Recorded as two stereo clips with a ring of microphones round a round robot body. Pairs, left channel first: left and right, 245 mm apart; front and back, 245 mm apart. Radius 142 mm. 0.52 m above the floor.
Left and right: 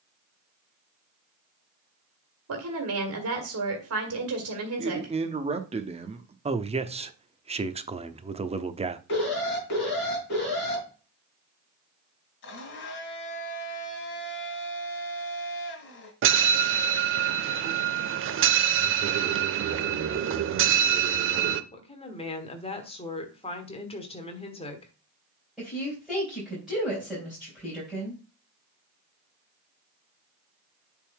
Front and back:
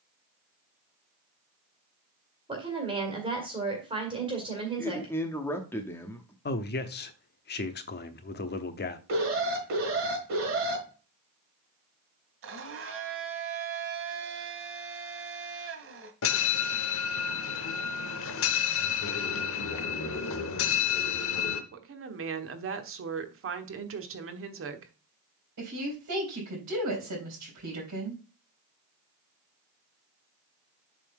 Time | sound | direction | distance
2.5 | a woman speaking | 110° right | 1.9 m
4.8 | a man speaking | 70° right | 0.8 m
6.5 | a man speaking | 30° right | 0.8 m
9.1 | an alarm | 145° left | 3.5 m
12.4 | a blender | 140° left | 1.4 m
16.2 | a bell | 45° right | 0.6 m
21.7 | a woman speaking | 155° left | 1.2 m
25.6 | a woman speaking | straight behind | 3.5 m